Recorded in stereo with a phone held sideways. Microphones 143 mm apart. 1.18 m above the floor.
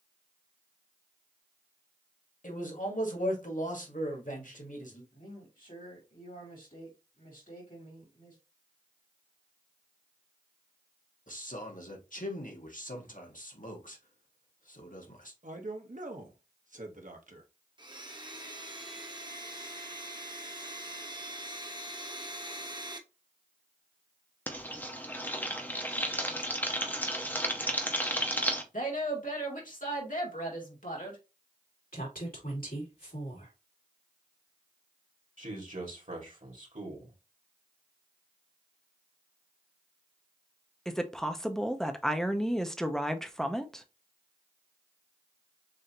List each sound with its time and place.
2.4 s a man speaking: 65° left (ahead or behind), 1.6 m
5.1 s a man speaking: 80° left, 3.5 m
11.3 s a man speaking: 65° left (ahead or behind), 1.4 m
15.4 s a man speaking: 65° right (ahead or behind), 1.1 m
17.8 s a blender: 30° right (ahead or behind), 0.8 m
24.5 s frying: 10° left (ahead or behind), 0.8 m
28.7 s a woman speaking: 65° left (ahead or behind), 2 m
31.9 s a woman speaking: 80° left, 3 m
35.4 s a man speaking: 65° right (ahead or behind), 2 m
40.9 s a woman speaking: 5° left (ahead or behind), 0.7 m